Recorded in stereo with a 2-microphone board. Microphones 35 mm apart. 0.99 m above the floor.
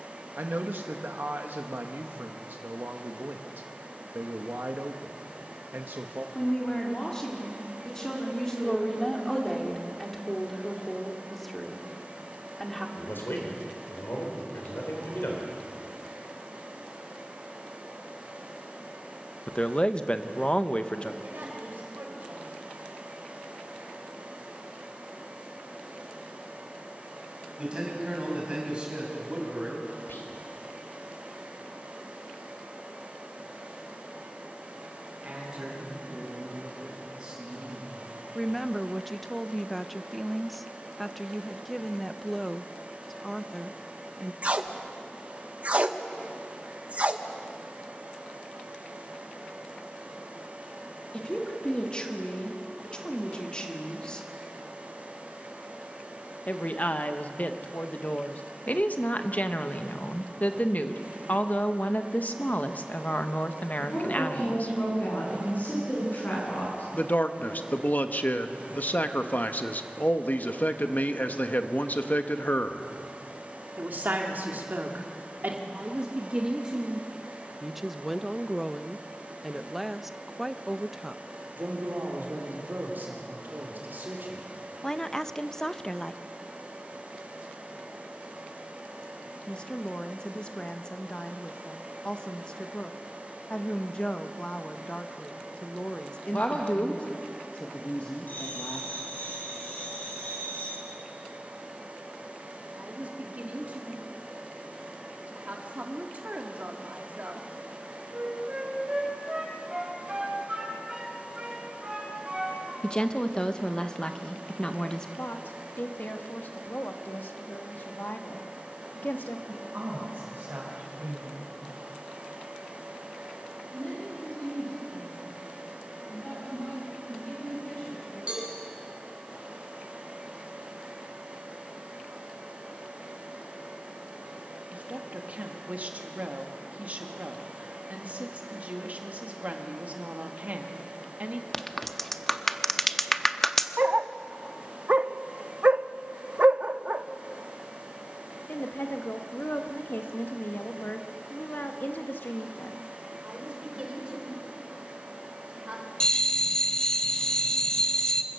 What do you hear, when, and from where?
0.4 s a man speaking: 60° right (ahead or behind), 1.1 m
6.3 s a woman speaking: 20° left (ahead or behind), 2.5 m
8.6 s a woman speaking: centre (ahead or behind), 2 m
13.0 s a man speaking: 80° left, 4 m
19.5 s a man speaking: 30° left (ahead or behind), 0.8 m
21.2 s a woman speaking: 70° right (ahead or behind), 5.5 m
27.6 s a man speaking: 30° right (ahead or behind), 5.5 m
30.1 s whispering: 80° left, 4 m
35.2 s a man speaking: 25° right (ahead or behind), 8 m
38.4 s a woman speaking: 5° left (ahead or behind), 0.6 m
44.4 s tape being pulled: 40° right (ahead or behind), 0.9 m
51.1 s a woman speaking: 25° left (ahead or behind), 2 m
56.5 s a man speaking: 45° left (ahead or behind), 0.9 m
58.7 s a woman speaking: 45° left (ahead or behind), 1.0 m
63.8 s a woman speaking: 55° left (ahead or behind), 9.5 m
66.9 s a man speaking: 55° left (ahead or behind), 1.0 m
73.8 s a woman speaking: 60° right (ahead or behind), 2.5 m
75.7 s a woman speaking: 25° right (ahead or behind), 1.7 m
77.6 s a woman speaking: 5° right (ahead or behind), 0.6 m
81.6 s a man speaking: 65° right (ahead or behind), 3.5 m
84.8 s a woman speaking: 15° left (ahead or behind), 0.6 m
89.5 s a woman speaking: 30° left (ahead or behind), 1.1 m
96.3 s a woman speaking: 50° left (ahead or behind), 1.5 m
98.3 s a bell: 60° left (ahead or behind), 5 m
102.7 s a woman speaking: 45° right (ahead or behind), 2 m
108.1 s a flute: 30° right (ahead or behind), 5.5 m
112.8 s a woman speaking: 25° left (ahead or behind), 0.9 m
115.2 s a woman speaking: 60° left (ahead or behind), 1.5 m
119.5 s a woman speaking: 60° right (ahead or behind), 4.5 m
123.7 s a woman speaking: 45° left (ahead or behind), 8 m
128.3 s a cowbell: 30° right (ahead or behind), 6.5 m
134.7 s a woman speaking: 45° right (ahead or behind), 1.7 m
141.5 s a crack: 10° left (ahead or behind), 0.7 m
143.8 s a dog barking: 45° right (ahead or behind), 0.5 m
148.5 s a woman speaking: 65° left (ahead or behind), 1.3 m
153.2 s a woman speaking: 35° right (ahead or behind), 3.5 m
156.0 s a bell: 20° left (ahead or behind), 1.0 m